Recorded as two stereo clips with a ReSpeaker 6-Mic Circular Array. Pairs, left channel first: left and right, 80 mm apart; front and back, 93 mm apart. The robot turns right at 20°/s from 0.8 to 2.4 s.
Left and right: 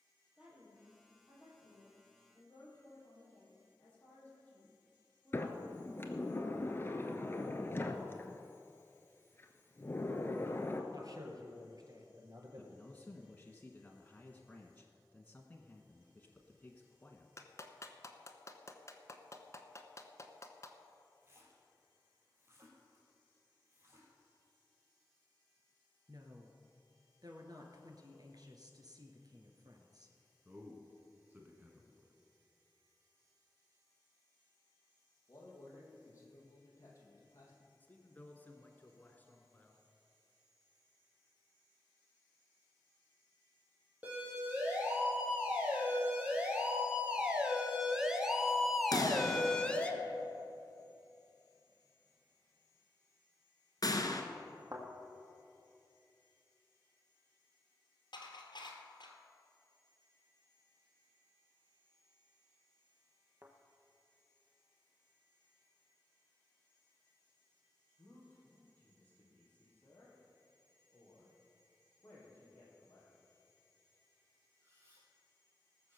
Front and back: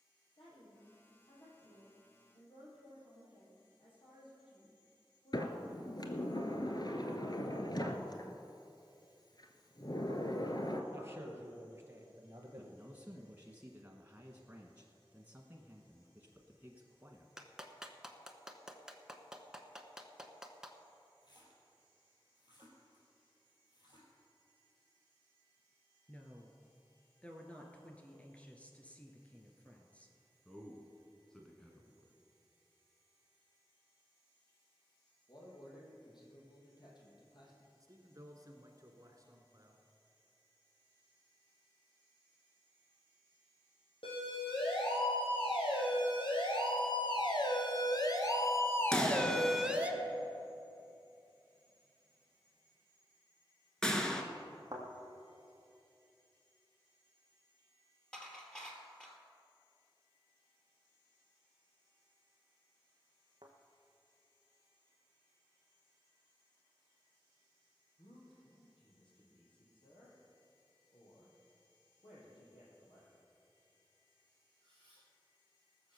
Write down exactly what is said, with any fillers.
That evening, I left the lake and rode toward home again, as far as Richmond. I'm sure he will understand, but not a bit. But no sooner was she seated on the highest branch than something happened which put the pigs quite out. No, there were not twenty anxious to see the King of France. Oh, said the caterpillar. Water ordered a considerable detachment to pass them. Stephen Bill soon went to a black storm cloud. Who told you, Mister Beastie, sir? Or, where did you get the letter?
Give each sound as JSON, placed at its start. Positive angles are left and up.
{"t": 0.4, "sound": "a woman speaking", "azimuth_deg": -10, "distance_m": 5.5}
{"t": 5.3, "sound": "a sliding door", "azimuth_deg": 30, "distance_m": 1.1}
{"t": 10.9, "sound": "a man speaking", "azimuth_deg": -125, "distance_m": 2.0}
{"t": 12.6, "sound": "a man speaking", "azimuth_deg": 135, "distance_m": 1.2}
{"t": 17.4, "sound": "a clap", "azimuth_deg": 100, "distance_m": 1.0}
{"t": 21.2, "sound": "a splash", "azimuth_deg": -35, "distance_m": 3.5}
{"t": 26.1, "sound": "a woman speaking", "azimuth_deg": -75, "distance_m": 1.9}
{"t": 30.4, "sound": "a man speaking", "azimuth_deg": -70, "distance_m": 1.6}
{"t": 35.3, "sound": "a man speaking", "azimuth_deg": 40, "distance_m": 4.5}
{"t": 37.8, "sound": "a man speaking", "azimuth_deg": 150, "distance_m": 1.6}
{"t": 44.0, "sound": "a siren", "azimuth_deg": -20, "distance_m": 4.0}
{"t": 48.9, "sound": "a pop", "azimuth_deg": 80, "distance_m": 1.3}
{"t": 54.7, "sound": "a thud", "azimuth_deg": -130, "distance_m": 3.0}
{"t": 58.1, "sound": "dishes clattering", "azimuth_deg": 80, "distance_m": 2.0}
{"t": 63.4, "sound": "a thud", "azimuth_deg": -145, "distance_m": 1.3}
{"t": 68.0, "sound": "a man speaking", "azimuth_deg": 20, "distance_m": 4.5}
{"t": 74.6, "sound": "a camera shutter", "azimuth_deg": -35, "distance_m": 4.5}